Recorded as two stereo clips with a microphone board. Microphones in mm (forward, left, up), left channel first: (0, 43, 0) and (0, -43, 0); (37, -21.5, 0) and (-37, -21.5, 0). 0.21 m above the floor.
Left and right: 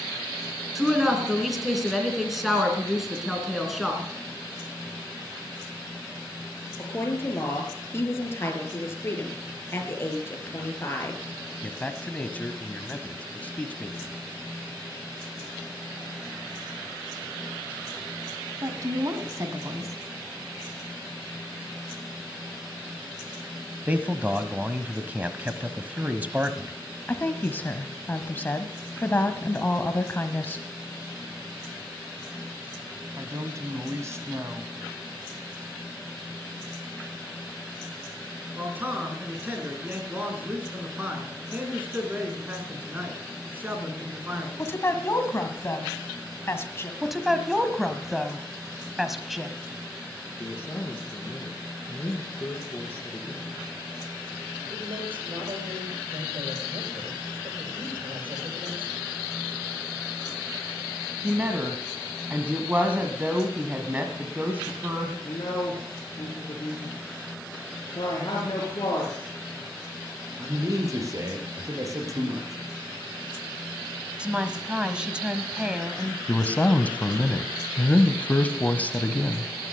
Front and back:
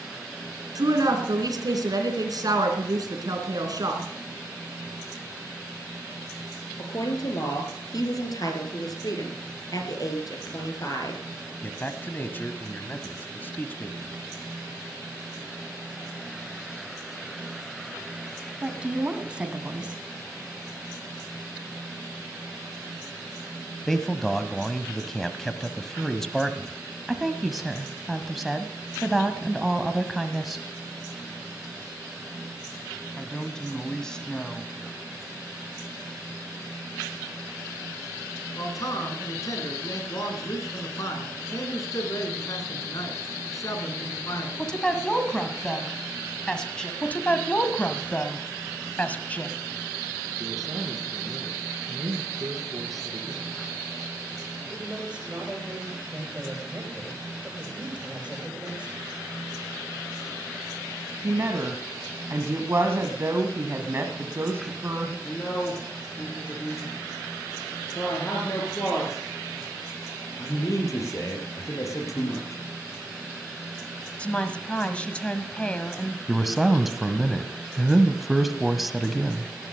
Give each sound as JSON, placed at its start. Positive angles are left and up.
{"t": 0.8, "sound": "a woman speaking", "azimuth_deg": 180, "distance_m": 3.0}
{"t": 6.8, "sound": "a woman speaking", "azimuth_deg": 30, "distance_m": 3.5}
{"t": 11.6, "sound": "a man speaking", "azimuth_deg": 35, "distance_m": 1.1}
{"t": 18.6, "sound": "a woman speaking", "azimuth_deg": -110, "distance_m": 1.5}
{"t": 23.9, "sound": "a man speaking", "azimuth_deg": -75, "distance_m": 1.0}
{"t": 27.1, "sound": "a woman speaking", "azimuth_deg": 95, "distance_m": 1.0}
{"t": 33.2, "sound": "a man speaking", "azimuth_deg": -75, "distance_m": 1.4}
{"t": 38.5, "sound": "a man speaking", "azimuth_deg": -25, "distance_m": 3.0}
{"t": 44.6, "sound": "a woman speaking", "azimuth_deg": 70, "distance_m": 1.8}
{"t": 47.0, "sound": "a woman speaking", "azimuth_deg": -5, "distance_m": 1.2}
{"t": 50.4, "sound": "a man speaking", "azimuth_deg": 155, "distance_m": 3.5}
{"t": 54.7, "sound": "a man speaking", "azimuth_deg": -105, "distance_m": 10.0}
{"t": 61.2, "sound": "a woman speaking", "azimuth_deg": -150, "distance_m": 1.3}
{"t": 65.2, "sound": "a woman speaking", "azimuth_deg": 50, "distance_m": 3.0}
{"t": 70.4, "sound": "a man speaking", "azimuth_deg": -40, "distance_m": 4.5}
{"t": 74.2, "sound": "a woman speaking", "azimuth_deg": -35, "distance_m": 1.1}
{"t": 76.3, "sound": "a man speaking", "azimuth_deg": 95, "distance_m": 1.0}